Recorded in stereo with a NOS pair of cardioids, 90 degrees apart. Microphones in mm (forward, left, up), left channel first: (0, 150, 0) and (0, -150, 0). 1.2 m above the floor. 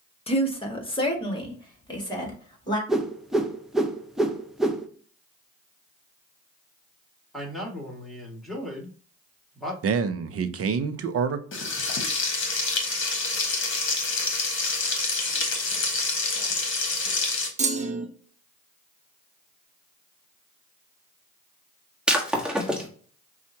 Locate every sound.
0.3 s a woman speaking: 20° left, 1.2 m; by 2.8 s 15° left, 3.5 m
2.9 s a whoosh: straight ahead, 0.7 m
7.3 s a man speaking: straight ahead, 2 m
9.8 s a man speaking: 50° right, 0.7 m
11.5 s frying: 40° left, 1.4 m
17.6 s a clunk: 25° right, 0.8 m
22.1 s breaking glass: 5° right, 1.4 m